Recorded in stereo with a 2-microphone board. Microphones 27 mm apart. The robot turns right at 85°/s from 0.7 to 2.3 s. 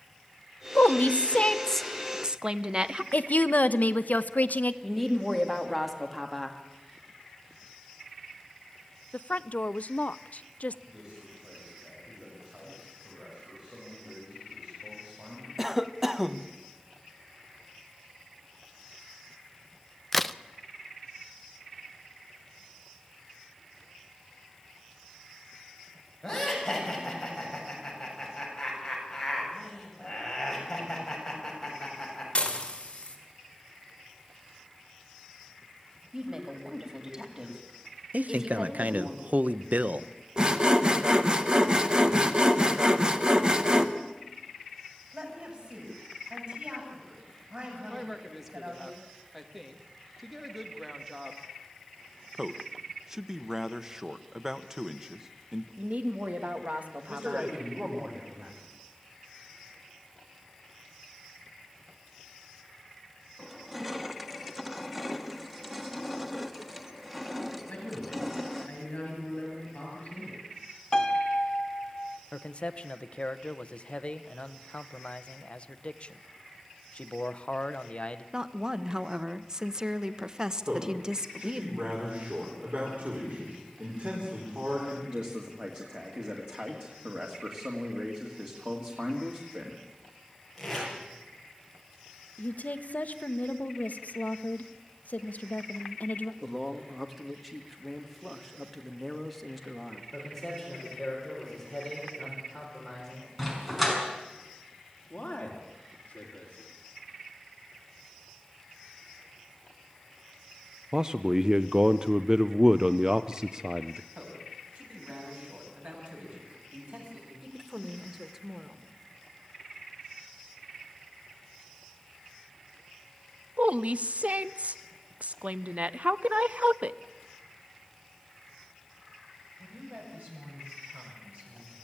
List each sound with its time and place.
0.8 s a woman speaking: 80° left, 1.0 m; by 3.0 s 145° right, 1.0 m
3.1 s a woman speaking: 75° left (ahead or behind), 0.8 m
4.8 s a woman speaking: centre (ahead or behind), 2.5 m
9.1 s a woman speaking: 55° left (ahead or behind), 0.5 m
10.9 s a man speaking: 20° right (ahead or behind), 7.5 m
15.6 s a cough: 10° right (ahead or behind), 1.0 m
20.1 s a crack: 5° left (ahead or behind), 0.6 m
26.2 s laughter: 10° left (ahead or behind), 7.5 m
32.4 s dishes clattering: 40° left (ahead or behind), 3 m
36.1 s a woman speaking: 25° right (ahead or behind), 3 m
38.1 s a man speaking: 65° right (ahead or behind), 0.8 m
40.4 s sawing: 30° right (ahead or behind), 1.3 m
45.1 s a woman speaking: 40° right (ahead or behind), 8 m
47.9 s a woman speaking: 5° right (ahead or behind), 2 m
52.4 s a man speaking: 20° right (ahead or behind), 1.0 m
55.8 s a woman speaking: 60° right (ahead or behind), 2 m
57.1 s a man speaking: 45° right (ahead or behind), 7 m
63.4 s crushing: 5° right (ahead or behind), 1.2 m
67.7 s a man speaking: 50° left (ahead or behind), 8.5 m
70.9 s a piano: 25° left (ahead or behind), 2 m
72.3 s a man speaking: 40° left (ahead or behind), 1.0 m
78.3 s a woman speaking: 25° right (ahead or behind), 1.1 m
80.7 s a man speaking: 60° right (ahead or behind), 5.5 m
85.1 s a man speaking: 40° right (ahead or behind), 2 m
90.6 s tape being pulled: 5° left (ahead or behind), 10 m
92.4 s a woman speaking: 65° left (ahead or behind), 1.1 m
96.4 s a man speaking: centre (ahead or behind), 2 m
100.1 s a man speaking: 10° left (ahead or behind), 6 m
103.4 s a dog barking: 5° right (ahead or behind), 5.5 m
105.1 s a man speaking: 40° left (ahead or behind), 3.5 m
110.9 s a man speaking: 25° right (ahead or behind), 0.5 m
114.2 s a man speaking: 65° right (ahead or behind), 8 m
117.4 s a woman speaking: 20° right (ahead or behind), 2 m
123.6 s a woman speaking: 55° right (ahead or behind), 0.6 m
129.6 s a woman speaking: 80° right, 9 m